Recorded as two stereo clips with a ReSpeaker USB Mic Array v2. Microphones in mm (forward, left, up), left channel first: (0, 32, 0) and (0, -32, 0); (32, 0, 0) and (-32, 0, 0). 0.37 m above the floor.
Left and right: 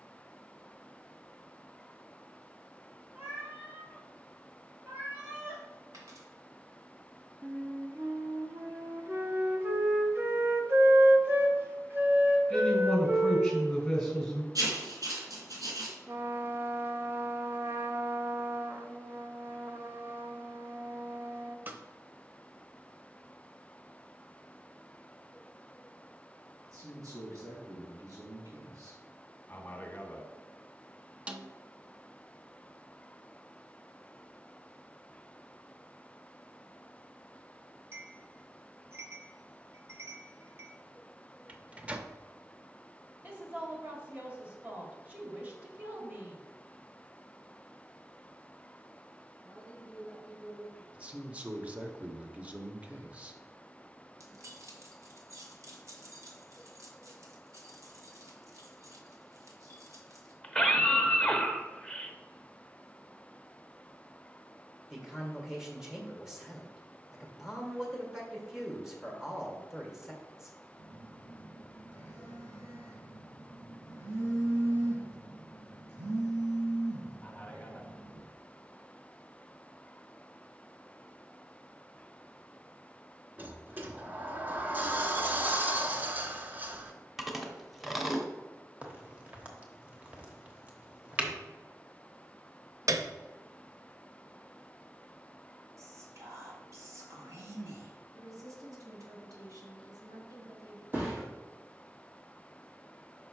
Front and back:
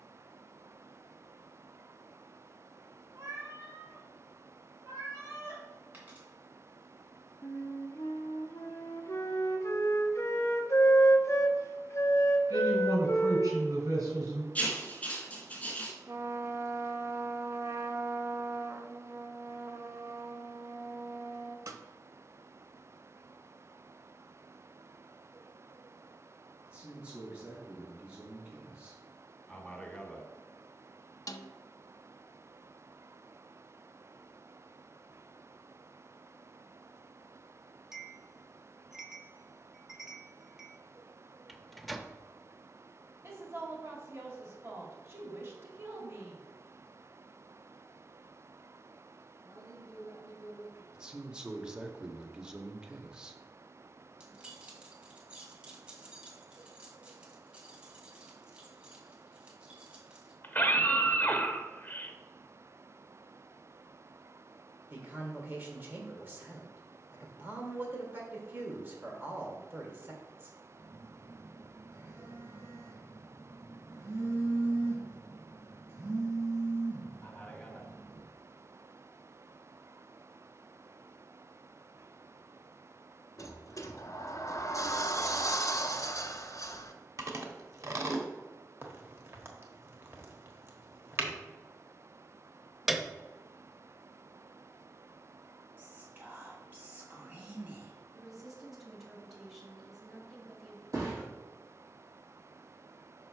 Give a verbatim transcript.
Anyone approaching the vessels and seemed so exactly like his own case. Amargada. This is all Graciosa's fault. She wished to kill me. Why didn't you let me go with you? It seemed so exactly like his own case. The convocation chamber was silent, like a bomb with a defective fuse for all of thirty seconds. Amargada. Stop screaming. The resistance to interpretation is nothing but the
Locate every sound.
3.1 s a cat meowing: 160° right, 1.9 m; by 5.6 s 150° right, 3.5 m
5.9 s a dropped coin: 125° right, 2 m
7.4 s a flute: 40° right, 0.8 m
12.5 s a man speaking: 170° left, 3 m
14.6 s writing: 70° right, 2.5 m
16.1 s a trumpet: 140° right, 0.5 m
21.7 s a snare drum: 150° right, 0.6 m
26.6 s a man speaking: 115° right, 3 m
29.5 s a man speaking: 65° left, 1.0 m
31.3 s a snare drum: 20° right, 0.5 m
37.9 s a bell: 100° right, 0.9 m
41.5 s a microwave: 90° right, 0.6 m
43.2 s a woman speaking: 150° right, 1.7 m
49.4 s a woman speaking: 165° left, 2.5 m
50.9 s a man speaking: 125° right, 0.9 m
54.2 s keys jangling: 110° right, 1.4 m
60.4 s a scream: 10° left, 1.0 m
64.9 s a man speaking: 170° right, 1.7 m
70.8 s a phone buzzing: 130° right, 3.5 m
77.2 s a man speaking: 35° left, 1.4 m
83.4 s a sliding door: 30° right, 0.7 m
87.2 s chewing: straight behind, 1.0 m
88.8 s a crack: 150° right, 1.1 m
92.9 s a piano: 95° right, 0.5 m
95.8 s whispering: 125° right, 2 m
98.1 s a woman speaking: 95° right, 2.5 m
100.9 s a thud: 150° right, 3 m